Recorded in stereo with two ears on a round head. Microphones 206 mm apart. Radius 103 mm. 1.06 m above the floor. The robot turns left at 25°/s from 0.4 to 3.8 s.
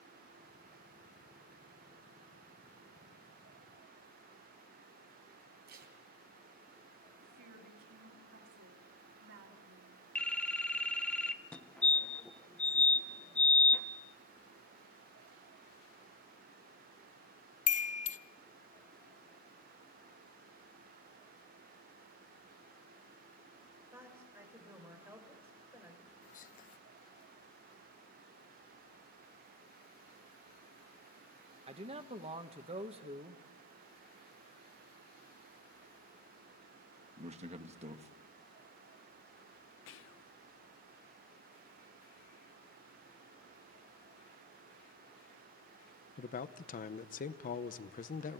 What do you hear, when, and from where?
5.7 s tape being pulled: 45° right (ahead or behind), 3 m
7.2 s a woman speaking: 65° right (ahead or behind), 3 m
10.2 s a phone ringing: 5° left (ahead or behind), 1.0 m
11.5 s a fire alarm: 5° left (ahead or behind), 1.1 m
17.7 s a chime: 30° left (ahead or behind), 0.8 m
23.9 s a woman speaking: 10° right (ahead or behind), 4.5 m
26.2 s whispering: 35° left (ahead or behind), 0.5 m
31.7 s a man speaking: 25° right (ahead or behind), 1.2 m
37.2 s a man speaking: 30° right (ahead or behind), 1.3 m
39.9 s whispering: 60° left (ahead or behind), 0.6 m
46.2 s a man speaking: 35° left (ahead or behind), 0.7 m